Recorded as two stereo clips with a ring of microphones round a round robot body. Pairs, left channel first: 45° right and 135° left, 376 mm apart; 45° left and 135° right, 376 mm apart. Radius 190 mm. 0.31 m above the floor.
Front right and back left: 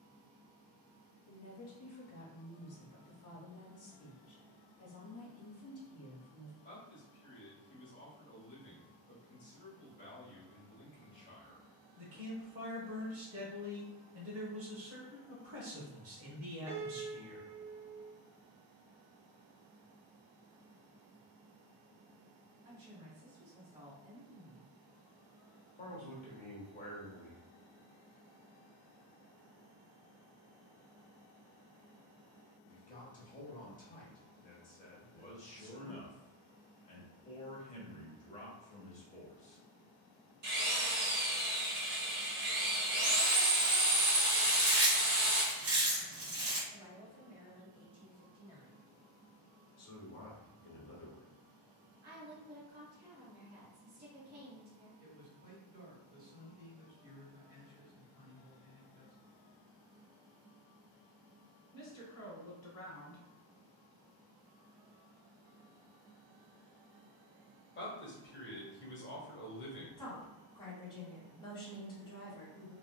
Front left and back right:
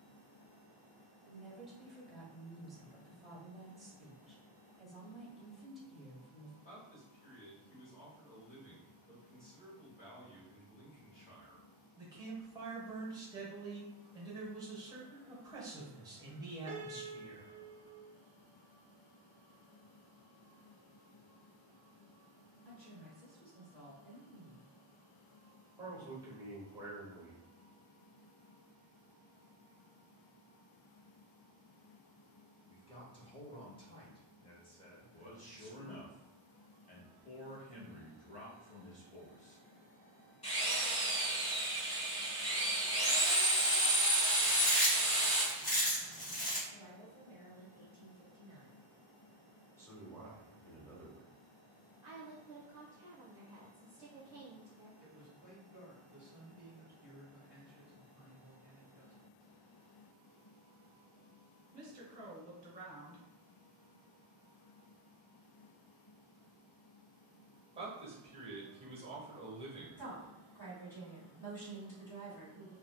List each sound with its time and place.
1.2 s a woman speaking: 45° right, 1.5 m
6.6 s a man speaking: 5° right, 1.6 m
12.0 s a man speaking: 150° left, 1.3 m
16.7 s a piano: 155° right, 0.7 m
22.6 s a woman speaking: 125° left, 1.2 m
25.8 s a man speaking: 65° right, 1.1 m
32.7 s a man speaking: 10° right, 0.9 m
35.0 s a man speaking: 5° left, 1.0 m
40.4 s a drill: 100° left, 1.5 m
44.4 s chewing: 100° left, 1.1 m
46.7 s a woman speaking: 90° left, 1.2 m
49.8 s a man speaking: 35° right, 1.2 m
52.0 s a woman speaking: 160° left, 1.1 m
55.0 s a man speaking: 100° left, 1.9 m
61.7 s a woman speaking: 75° right, 1.3 m
67.8 s a man speaking: 75° right, 1.0 m
70.0 s a woman speaking: 20° left, 1.6 m